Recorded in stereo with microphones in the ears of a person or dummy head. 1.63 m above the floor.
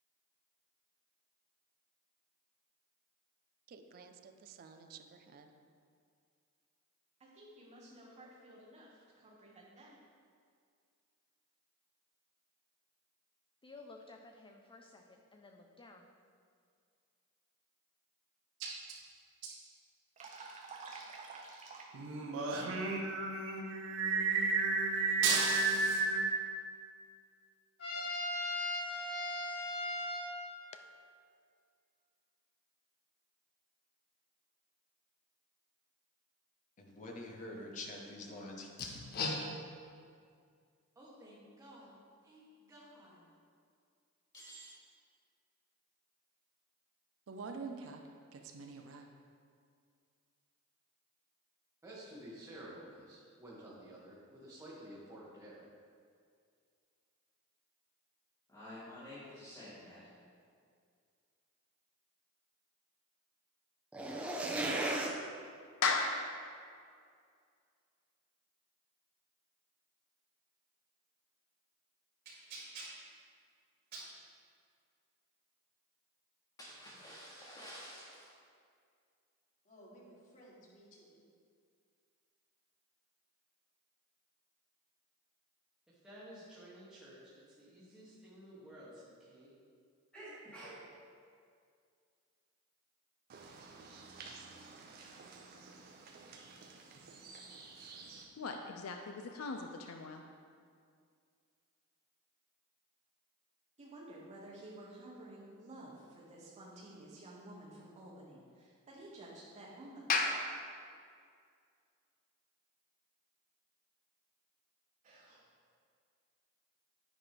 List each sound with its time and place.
3.7 s a woman speaking: 55° right (ahead or behind), 0.8 m
7.2 s a woman speaking: 35° right (ahead or behind), 1.9 m
13.6 s a woman speaking: 25° left (ahead or behind), 0.8 m
18.6 s a splash: 80° right, 3.5 m
20.2 s dripping: 40° right (ahead or behind), 1.1 m
21.9 s singing: 70° right (ahead or behind), 1.3 m
25.2 s dishes clattering: 65° right (ahead or behind), 3.5 m
27.8 s a trumpet: 80° left, 4 m
30.7 s tapping: 40° left (ahead or behind), 0.5 m
36.8 s a man speaking: 45° left (ahead or behind), 1.4 m
38.8 s hammering: 55° left (ahead or behind), 1.4 m
41.0 s a woman speaking: 15° right (ahead or behind), 2.5 m
44.3 s cutlery clinking: 25° left (ahead or behind), 3 m
47.3 s a woman speaking: 70° right (ahead or behind), 1.0 m
51.8 s a man speaking: 10° right (ahead or behind), 2 m
58.5 s a man speaking: 20° left (ahead or behind), 4 m
63.9 s a zipper: 5° right (ahead or behind), 1.1 m
65.8 s a clap: 80° left, 0.9 m
72.2 s tearing paper: 50° right (ahead or behind), 3.5 m
76.6 s a splash: 20° left (ahead or behind), 1.6 m
79.7 s a woman speaking: 45° left (ahead or behind), 3 m
85.9 s a woman speaking: 5° right (ahead or behind), 2.5 m
90.1 s a sneeze: 10° left (ahead or behind), 3.5 m
93.3 s a bird: 50° right (ahead or behind), 1.0 m
98.4 s a woman speaking: 80° left, 0.6 m
103.8 s a woman speaking: 35° right (ahead or behind), 2 m
110.1 s a clap: 50° left (ahead or behind), 1.0 m
115.0 s whispering: 40° right (ahead or behind), 3 m